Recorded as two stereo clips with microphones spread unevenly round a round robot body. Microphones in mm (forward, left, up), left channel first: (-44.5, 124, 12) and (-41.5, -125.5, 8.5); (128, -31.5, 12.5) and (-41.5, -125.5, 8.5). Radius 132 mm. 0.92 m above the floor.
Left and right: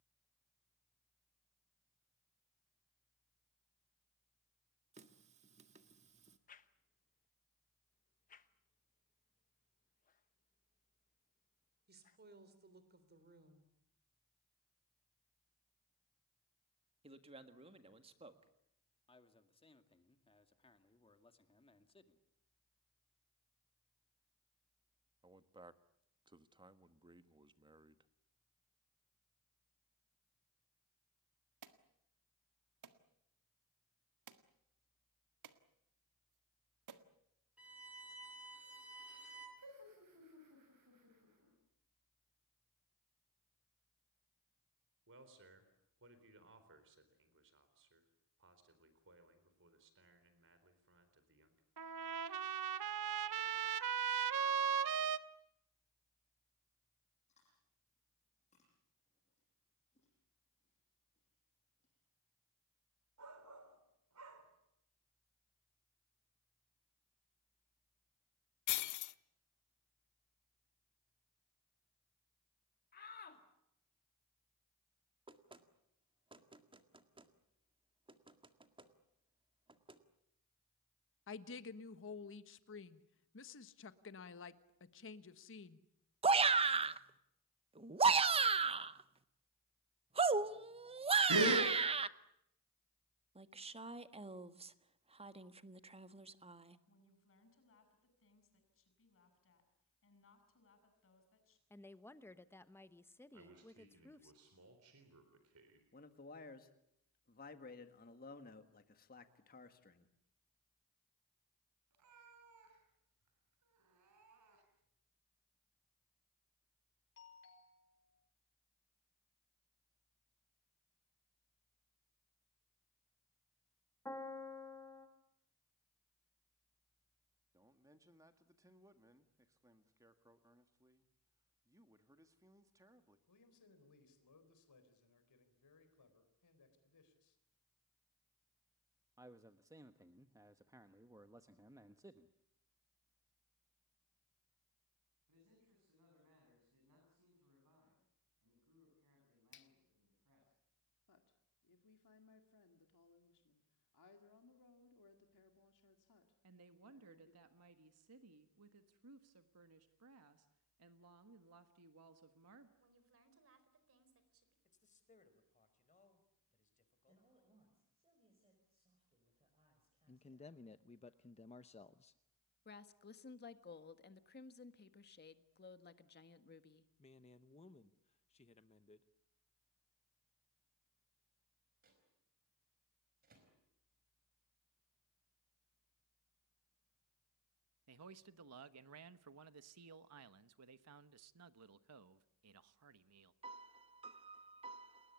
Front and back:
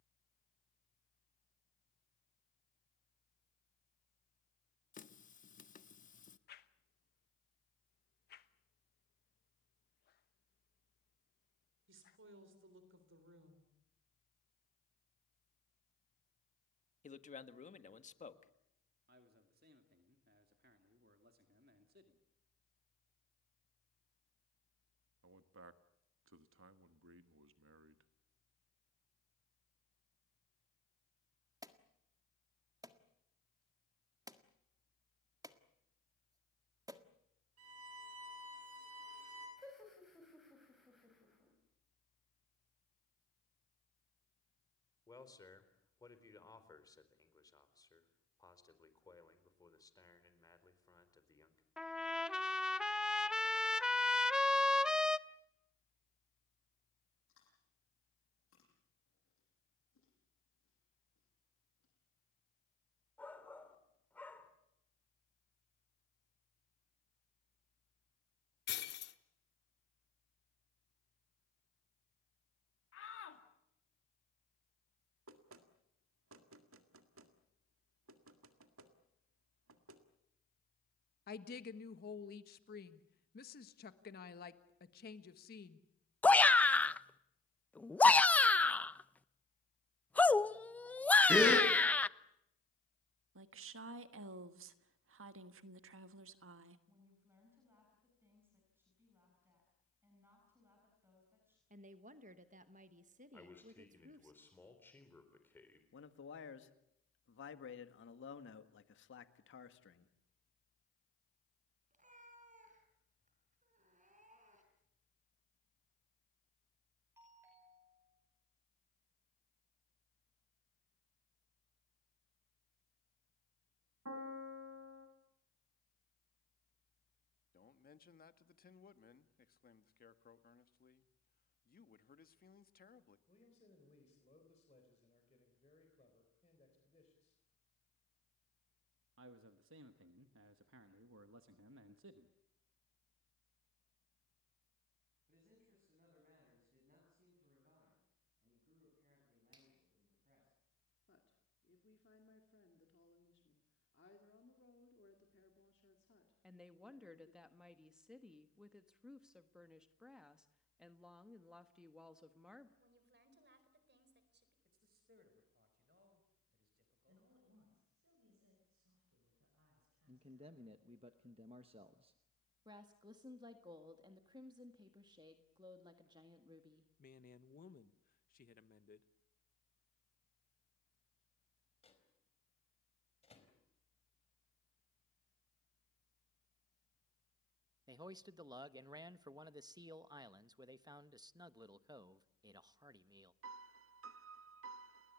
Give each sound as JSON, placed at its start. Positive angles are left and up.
{"t": 4.9, "sound": "a running tap", "azimuth_deg": -20, "distance_m": 1.1}
{"t": 6.5, "sound": "a whoosh", "azimuth_deg": 40, "distance_m": 1.0}
{"t": 11.9, "sound": "a woman speaking", "azimuth_deg": -140, "distance_m": 4.0}
{"t": 17.0, "sound": "a man speaking", "azimuth_deg": -20, "distance_m": 1.6}
{"t": 19.1, "sound": "a man speaking", "azimuth_deg": 160, "distance_m": 2.5}
{"t": 25.2, "sound": "a man speaking", "azimuth_deg": -160, "distance_m": 1.3}
{"t": 31.6, "sound": "an alarm", "azimuth_deg": -80, "distance_m": 1.8}
{"t": 37.6, "sound": "a violin", "azimuth_deg": -175, "distance_m": 10.0}
{"t": 39.6, "sound": "laughter", "azimuth_deg": -60, "distance_m": 6.5}
{"t": 45.1, "sound": "a man speaking", "azimuth_deg": -45, "distance_m": 4.5}
{"t": 51.8, "sound": "a trumpet", "azimuth_deg": -65, "distance_m": 0.9}
{"t": 57.3, "sound": "chewing", "azimuth_deg": 25, "distance_m": 10.0}
{"t": 63.2, "sound": "a shout", "azimuth_deg": -55, "distance_m": 3.5}
{"t": 68.7, "sound": "breaking glass", "azimuth_deg": 80, "distance_m": 0.8}
{"t": 72.9, "sound": "a shout", "azimuth_deg": 35, "distance_m": 2.5}
{"t": 75.3, "sound": "knocking", "azimuth_deg": -160, "distance_m": 1.9}
{"t": 81.3, "sound": "a woman speaking", "azimuth_deg": 65, "distance_m": 1.3}
{"t": 86.2, "sound": "a shout", "azimuth_deg": -50, "distance_m": 0.9}
{"t": 91.3, "sound": "a gasp", "azimuth_deg": -65, "distance_m": 6.5}
{"t": 93.3, "sound": "a woman speaking", "azimuth_deg": -155, "distance_m": 1.5}
{"t": 96.9, "sound": "a woman speaking", "azimuth_deg": 125, "distance_m": 7.0}
{"t": 101.7, "sound": "a woman speaking", "azimuth_deg": 170, "distance_m": 1.1}
{"t": 103.3, "sound": "a man speaking", "azimuth_deg": -50, "distance_m": 3.5}
{"t": 105.9, "sound": "a man speaking", "azimuth_deg": 35, "distance_m": 1.8}
{"t": 111.9, "sound": "a cat meowing", "azimuth_deg": -100, "distance_m": 5.5}
{"t": 117.2, "sound": "a doorbell", "azimuth_deg": 130, "distance_m": 5.5}
{"t": 124.0, "sound": "a piano", "azimuth_deg": 170, "distance_m": 3.0}
{"t": 127.5, "sound": "a man speaking", "azimuth_deg": -10, "distance_m": 1.6}
{"t": 133.3, "sound": "a man speaking", "azimuth_deg": 95, "distance_m": 4.0}
{"t": 139.2, "sound": "a man speaking", "azimuth_deg": -165, "distance_m": 1.0}
{"t": 145.3, "sound": "a man speaking", "azimuth_deg": -105, "distance_m": 9.5}
{"t": 149.5, "sound": "a finger snap", "azimuth_deg": 135, "distance_m": 1.8}
{"t": 151.1, "sound": "a woman speaking", "azimuth_deg": 75, "distance_m": 2.0}
{"t": 156.4, "sound": "a woman speaking", "azimuth_deg": -65, "distance_m": 1.5}
{"t": 162.8, "sound": "a woman speaking", "azimuth_deg": -120, "distance_m": 4.5}
{"t": 164.7, "sound": "a man speaking", "azimuth_deg": 150, "distance_m": 4.5}
{"t": 167.1, "sound": "a man speaking", "azimuth_deg": -155, "distance_m": 6.0}
{"t": 170.1, "sound": "a man speaking", "azimuth_deg": 150, "distance_m": 0.7}
{"t": 172.7, "sound": "a woman speaking", "azimuth_deg": 135, "distance_m": 1.7}
{"t": 177.0, "sound": "a man speaking", "azimuth_deg": 35, "distance_m": 1.1}
{"t": 181.8, "sound": "a microwave", "azimuth_deg": -30, "distance_m": 4.5}
{"t": 187.9, "sound": "a man speaking", "azimuth_deg": -85, "distance_m": 1.1}
{"t": 193.4, "sound": "a piano", "azimuth_deg": -160, "distance_m": 0.7}